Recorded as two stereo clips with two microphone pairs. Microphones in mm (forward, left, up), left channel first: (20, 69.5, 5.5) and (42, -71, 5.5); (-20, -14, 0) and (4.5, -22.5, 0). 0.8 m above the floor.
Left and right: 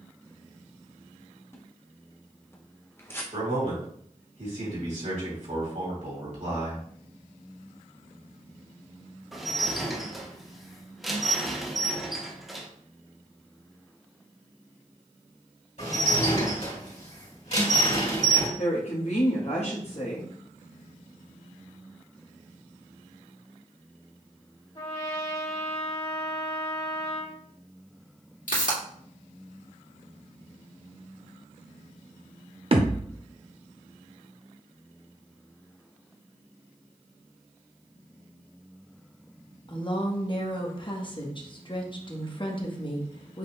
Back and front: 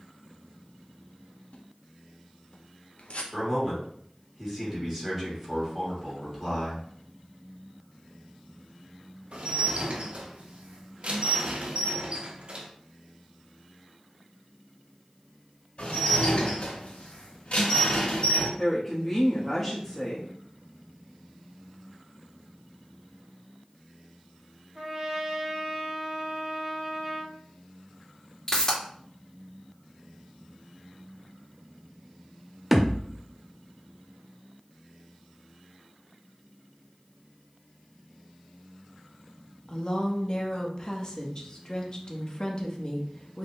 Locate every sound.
1.5 s a splash: 170° left, 0.8 m
3.3 s a man speaking: 105° right, 3 m
9.3 s dishes clattering: 5° left, 1.0 m
15.8 s dishes clattering: 135° left, 2.5 m
18.6 s a woman speaking: 95° left, 1.0 m
24.8 s a trumpet: 50° left, 1.6 m
28.5 s a pop: 105° left, 1.7 m
32.7 s a thud: 95° right, 0.5 m
39.7 s a woman speaking: 130° left, 0.9 m